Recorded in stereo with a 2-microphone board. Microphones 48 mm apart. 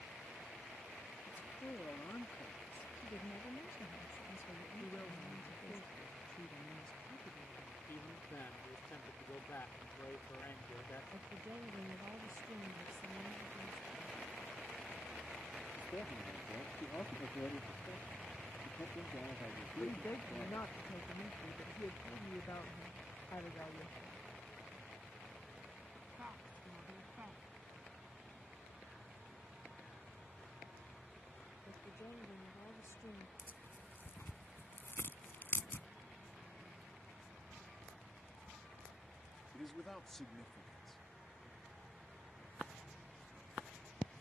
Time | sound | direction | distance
1.3 | a man speaking | 50° left (ahead or behind) | ?
3.0 | a woman speaking | 60° left (ahead or behind) | ?
4.8 | a woman speaking | 20° left (ahead or behind) | ?
7.9 | a man speaking | 50° left (ahead or behind) | ?
11.1 | a woman speaking | 60° right (ahead or behind) | ?
15.8 | a man speaking | 45° left (ahead or behind) | ?
19.8 | a woman speaking | 55° left (ahead or behind) | ?
25.9 | a woman speaking | 35° right (ahead or behind) | ?
31.7 | a woman speaking | 70° left (ahead or behind) | ?
33.4 | tearing paper | 50° left (ahead or behind) | ?
39.5 | a man speaking | 10° left (ahead or behind) | ?